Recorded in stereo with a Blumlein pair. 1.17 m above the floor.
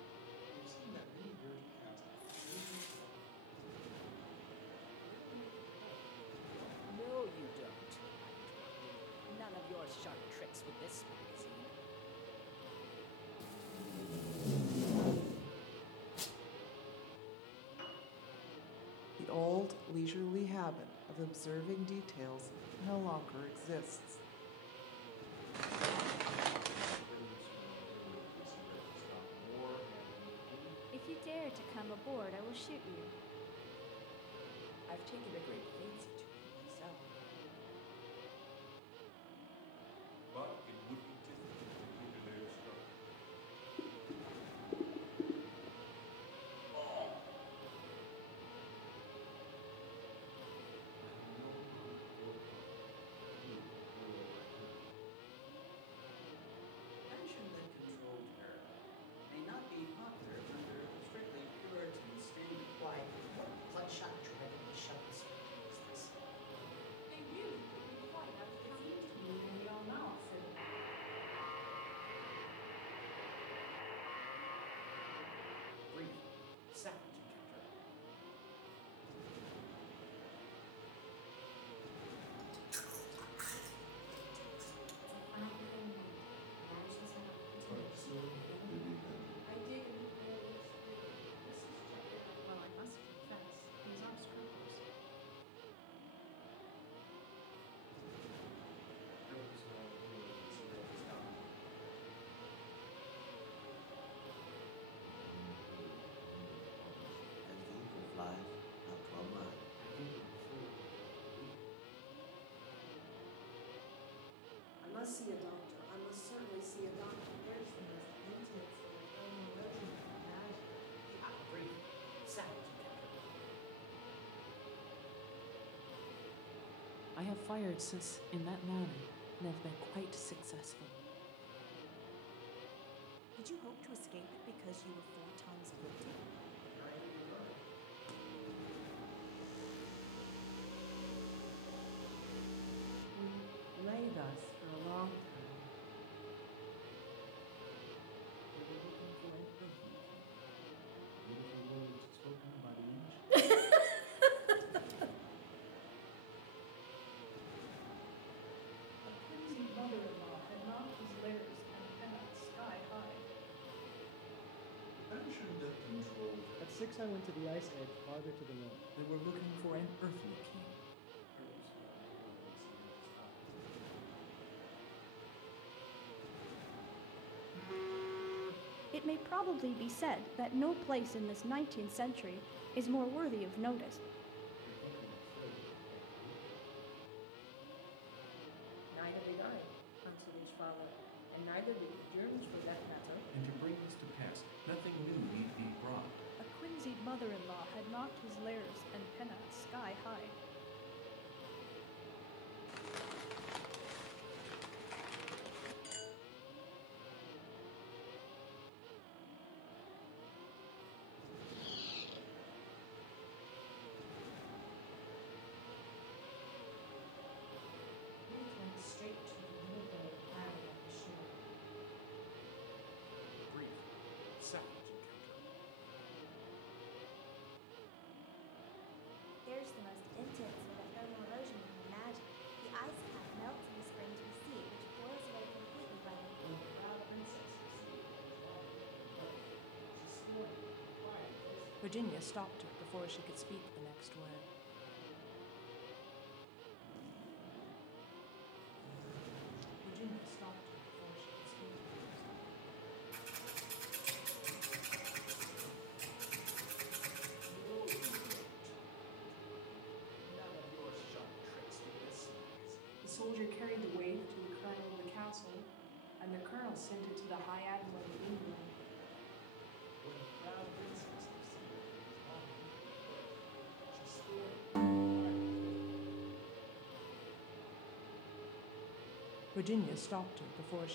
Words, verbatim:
I've seen that many very uh, No, you don't. None of your sharp tricks with this magazine. The old, leisurely habit of observing details no longer exists. If you dare to come aboard, I will shoot you. I've taken a great fancy to it myself. But it would be difficult to delay start. Oh! Mention that controlled error may not be popular under strictly Puritan standards. Why, what bloodshot-driven shut-this is this? They really would be quite out of town. It seems to me that we all know, so... Brief, savage encounter. I dig a new place. This is just... Well, I must confess, these are scruples. That vehicle flies out to our mind. I must see a doctor. I must certainly see a doctor. There's the most intense emotion you can imagine. Yeah, brief, savage encounter. I have fired Sis in that manner and have been quite successful. Did you hope to escape it because you were four tons guilty? We lay thus for a long time. We were looking for improvement. Beautiful words spoken by the angel. Mother-in-law had knocked his layers and penance sky high. Mentioned that control. At six, I went to the ice edge farther to the north. They were looking for an earthly king. It may probably be said that no place in this nineteenth century is more worthy of notice. Neither did I, until each followed, and neither did the Germans for that matter. And to bring this to pass, nothing new need be brought. A quinsy mother-in-law had knocked his lares and penance sky high. Straight to the middle area of the shore. Brief, savage encounter. There's the most intense sort of thermal erosion you can imagine. The ice cap melts in the spring to the sea, which boils away completely by the the proud princess of sea. She swore to Virginia stopped her before she could speak the next word. Virginia stopped her before she could speak. None of your sharp tricks with this magazine. The soldier carried the waif to the colonel of the castle, and the colonel sent it to the High Admiral of England. When the proud princess of sea was on, she swore. Virginia stopped her before she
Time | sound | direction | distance
0.5 | a man speaking | 40° left | 3 m
2.2 | crumpling | 60° left | 3 m
5.0 | a woman speaking | 70° right | 1.3 m
6.9 | a man speaking | 20° left | 0.5 m
13.4 | tape being pulled | 25° left | 1.1 m
17.8 | a piano | 40° left | 5 m
19.2 | a woman speaking | 35° left | 0.8 m
25.5 | crumpling | 35° right | 1.1 m
27.1 | a man speaking | 55° left | 4 m
29.3 | a man speaking | 45° left | 1.2 m
30.9 | a woman speaking | 10° left | 0.7 m
34.9 | a woman speaking | 25° left | 1.6 m
40.3 | a man speaking | 15° left | 4 m
43.8 | boiling | 20° left | 0.6 m
46.7 | a shout | 60° left | 2.5 m
51.0 | a man speaking | 60° right | 1.6 m
57.0 | a man speaking | 45° left | 3 m
62.8 | a man speaking | 45° left | 3 m
67.1 | a woman speaking | 35° left | 3 m
68.6 | a woman speaking | 70° left | 3.5 m
70.6 | a buzzer | 15° left | 2.5 m
75.8 | a man speaking | 20° right | 3 m
82.4 | chewing | 10° right | 1.9 m
85.0 | a woman speaking | 65° left | 4 m
87.7 | a man speaking | 15° left | 6 m
89.5 | a woman speaking | 50° left | 4 m
92.4 | a woman speaking | 65° right | 1.4 m
99.3 | a man speaking | 10° left | 6 m
105.0 | a man speaking | 65° left | 2.5 m
107.5 | a man speaking | 30° left | 2.5 m
109.8 | a man speaking | 20° left | 3.5 m
114.8 | a woman speaking | 5° right | 3.5 m
117.4 | a woman speaking | 60° left | 5 m
121.4 | a man speaking | 15° right | 4.5 m
127.2 | a woman speaking | 5° left | 0.7 m
133.4 | a woman speaking | 30° right | 0.8 m
136.7 | a woman speaking | 65° left | 6.5 m
138.1 | a microwave | 5° left | 2 m
143.2 | a woman speaking | 50° right | 0.8 m
148.6 | a man speaking | 60° right | 0.8 m
153.3 | a giggle | 60° right | 0.6 m
159.1 | a woman speaking | 30° right | 4 m
164.9 | a man speaking | 20° left | 5.5 m
166.6 | a man speaking | 5° right | 0.7 m
169.0 | a man speaking | 60° left | 0.7 m
171.3 | a man speaking | 70° left | 4.5 m
177.5 | a phone buzzing | 15° right | 0.7 m
178.9 | a woman speaking | 10° right | 0.6 m
184.6 | a man speaking | 60° left | 1.2 m
188.9 | a woman speaking | 70° left | 0.8 m
193.3 | a man speaking | 65° right | 1.0 m
196.4 | a woman speaking | 10° left | 0.8 m
202.7 | crumpling | 15° left | 0.9 m
205.8 | a clink | 25° left | 1.9 m
211.4 | a squeak | 60° left | 0.9 m
218.3 | a woman speaking | 15° left | 5.5 m
223.4 | a man speaking | 65° left | 0.6 m
229.5 | a woman speaking | 35° right | 1.3 m
236.4 | a man speaking | 65° right | 1.5 m
241.8 | a woman speaking | 5° left | 0.7 m
246.8 | a zipper | 45° right | 1.0 m
249.8 | a woman speaking | 35° left | 1.8 m
253.1 | scissors | 30° right | 3.5 m
257.4 | a man speaking | 15° right | 2.5 m
263.0 | a woman speaking | 50° right | 2 m
270.0 | a man speaking | 35° right | 3.5 m
274.8 | a guitar | 10° right | 2.5 m
279.6 | a woman speaking | 15° left | 0.6 m